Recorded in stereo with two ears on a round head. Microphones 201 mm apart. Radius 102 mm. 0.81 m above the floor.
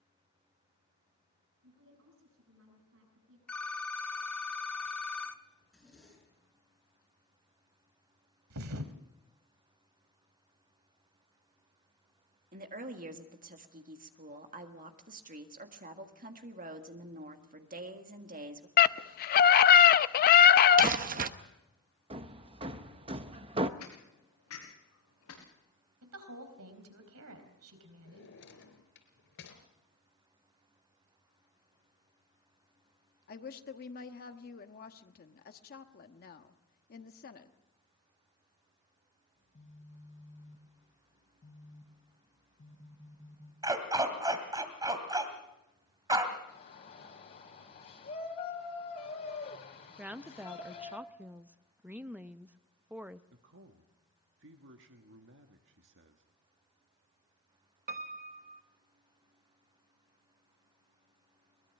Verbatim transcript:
Volevo questo si chiama marketing. In the early years of the Tuskegee School, I walked the streets or traveled country roads in the north for days and days with Put the whole thing to a carrot, she commanded. I wish that we might have you in Washington as chaplain now, in the Senate. Roundabout are chalk hills, green lanes, forests. Nicole, feverish and rheumatic, she says.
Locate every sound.
1.6 s a woman speaking: 60° right (ahead or behind), 8.5 m
3.5 s a phone ringing: 5° left (ahead or behind), 0.6 m
5.6 s a zipper: 5° left (ahead or behind), 7 m
8.5 s a thud: 70° right (ahead or behind), 1.4 m
12.5 s a woman speaking: 40° right (ahead or behind), 1.7 m
18.8 s a scream: 40° left (ahead or behind), 0.5 m
20.8 s crumpling: 35° right (ahead or behind), 0.8 m
22.1 s hammering: 25° right (ahead or behind), 0.8 m
23.8 s footsteps: 80° left, 8 m; by 25.4 s 75° left (ahead or behind), 7.5 m
26.0 s a woman speaking: 75° right (ahead or behind), 4 m
28.1 s a drawer: 55° left (ahead or behind), 3.5 m
33.3 s a woman speaking: 40° left (ahead or behind), 1.2 m
39.4 s a phone buzzing: 35° left (ahead or behind), 3.5 m
43.6 s a dog barking: 20° right (ahead or behind), 2 m
46.5 s a shout: 40° left (ahead or behind), 2.5 m
50.0 s a woman speaking: 5° right (ahead or behind), 0.5 m
53.3 s a man speaking: 60° right (ahead or behind), 1.3 m
57.9 s a piano: 45° right (ahead or behind), 1.0 m